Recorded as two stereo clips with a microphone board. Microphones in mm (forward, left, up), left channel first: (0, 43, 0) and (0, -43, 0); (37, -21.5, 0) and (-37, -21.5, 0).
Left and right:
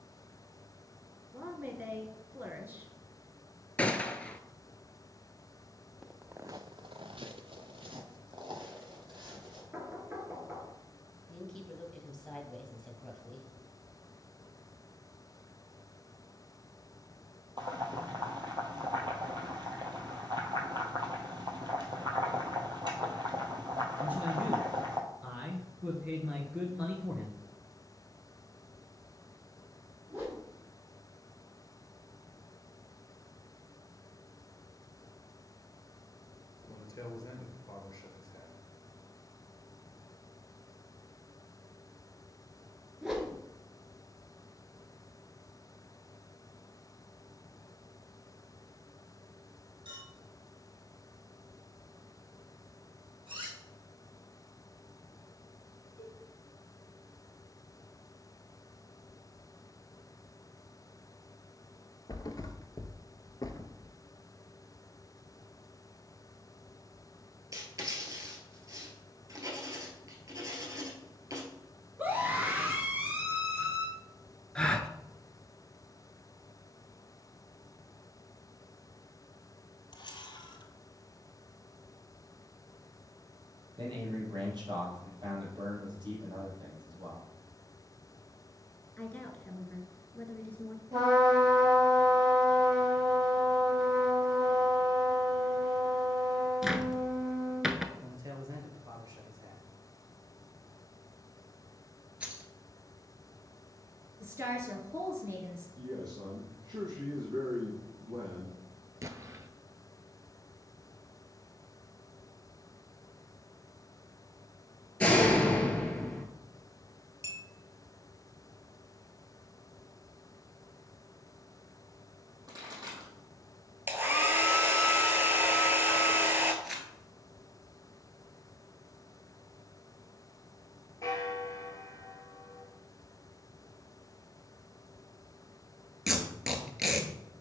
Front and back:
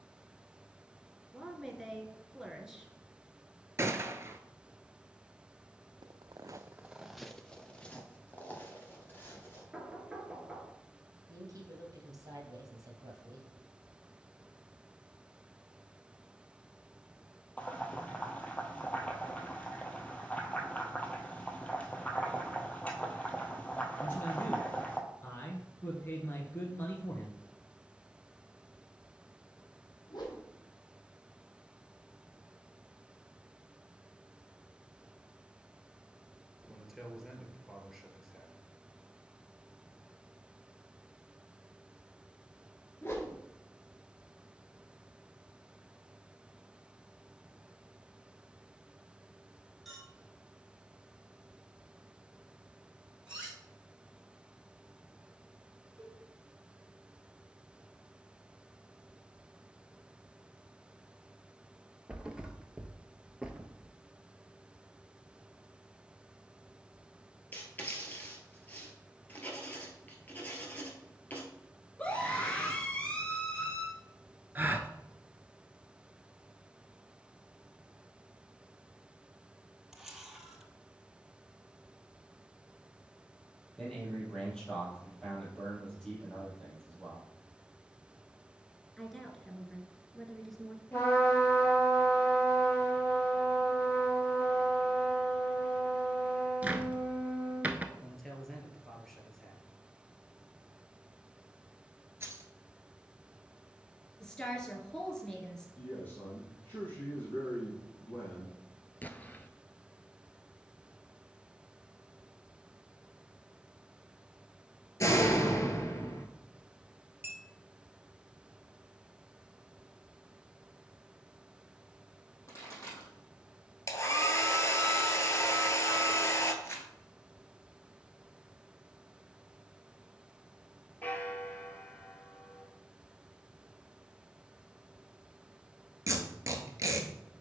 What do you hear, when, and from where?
1.3 s a woman speaking: 110° right, 1.1 m
3.8 s a gunshot: 155° left, 0.5 m
6.0 s footsteps: straight behind, 0.6 m; by 9.6 s 65° right, 3 m
9.7 s knocking: 115° right, 1.1 m
11.3 s a woman speaking: 175° left, 1.9 m
17.6 s boiling: 70° right, 1.2 m
24.0 s a man speaking: 30° right, 1.2 m
30.1 s a whoosh: 20° right, 2 m
36.6 s a man speaking: 95° left, 1.5 m
43.0 s a whoosh: 15° right, 1.3 m
49.9 s a clink: 90° right, 2.5 m
53.3 s cutlery clinking: 100° right, 4 m
56.0 s a cowbell: 50° left, 1.9 m
62.1 s a thud: 105° left, 0.7 m
67.5 s writing: 60° right, 1.8 m
72.0 s a scream: 50° right, 1.1 m
74.5 s a gasp: 155° left, 0.6 m
79.9 s a camera shutter: 95° left, 1.1 m
83.8 s a man speaking: 80° right, 3.5 m
89.0 s a woman speaking: 80° left, 1.1 m
90.9 s a trumpet: 60° right, 2.5 m
96.6 s a cupboard door: 165° right, 0.6 m
98.0 s a man speaking: 90° right, 2 m
102.2 s keys jangling: 160° right, 1.2 m
104.2 s a woman speaking: 70° right, 1.6 m
105.8 s a man speaking: 65° right, 3.5 m
109.0 s an explosion: 60° right, 0.5 m
115.0 s a door slam: 20° left, 1.1 m
117.2 s a clink: 125° right, 1.3 m
122.5 s a pop: 50° right, 3.5 m
123.9 s a hair dryer: 35° right, 0.8 m
126.6 s crumpling: 5° right, 1.7 m
131.0 s a bell: 60° left, 0.8 m
136.1 s tape being pulled: 175° right, 1.1 m